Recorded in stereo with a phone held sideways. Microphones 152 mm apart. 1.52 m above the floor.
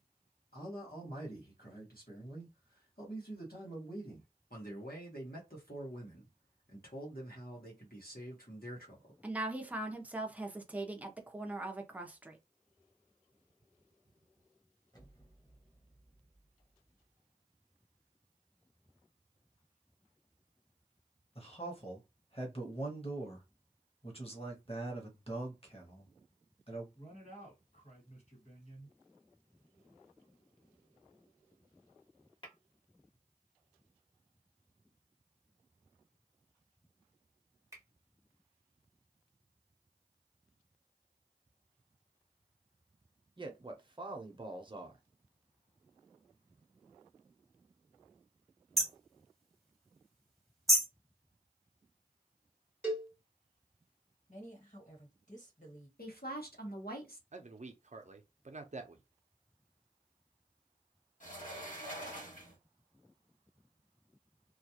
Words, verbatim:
Allah Almighty, he cried despairingly, help me through the time of waiting. On their way, they met the four women and told them how they could be saved from their trouble. And now he found himself hesitating at the corner of a cross street. The hovel had but one door, which was like that of a dog kennel. And a Run it out, cried Mister Benyon. Yet what folly balls are. Many, however, disbelieved. They flashed on the white... I've been weak, partly, but not that weak.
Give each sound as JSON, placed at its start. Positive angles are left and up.
{"t": 0.5, "sound": "a man speaking", "side_deg": 80, "distance_m": 1.2}
{"t": 4.5, "sound": "a man speaking", "side_deg": 75, "distance_m": 1.0}
{"t": 9.2, "sound": "a woman speaking", "side_deg": -10, "distance_m": 0.6}
{"t": 14.9, "sound": "an explosion", "side_deg": 25, "distance_m": 0.8}
{"t": 21.4, "sound": "a man speaking", "side_deg": 40, "distance_m": 0.9}
{"t": 26.9, "sound": "a man speaking", "side_deg": 55, "distance_m": 1.5}
{"t": 32.4, "sound": "tapping", "side_deg": 35, "distance_m": 1.1}
{"t": 37.7, "sound": "a finger snap", "side_deg": -20, "distance_m": 1.0}
{"t": 43.4, "sound": "a man speaking", "side_deg": -30, "distance_m": 0.6}
{"t": 48.8, "sound": "hammering", "side_deg": 0, "distance_m": 0.9}
{"t": 52.8, "sound": "a cowbell", "side_deg": -10, "distance_m": 1.4}
{"t": 54.3, "sound": "a woman speaking", "side_deg": 55, "distance_m": 1.3}
{"t": 56.0, "sound": "a woman speaking", "side_deg": 85, "distance_m": 0.9}
{"t": 57.3, "sound": "a man speaking", "side_deg": -50, "distance_m": 0.5}
{"t": 61.2, "sound": "a sliding door", "side_deg": 55, "distance_m": 1.4}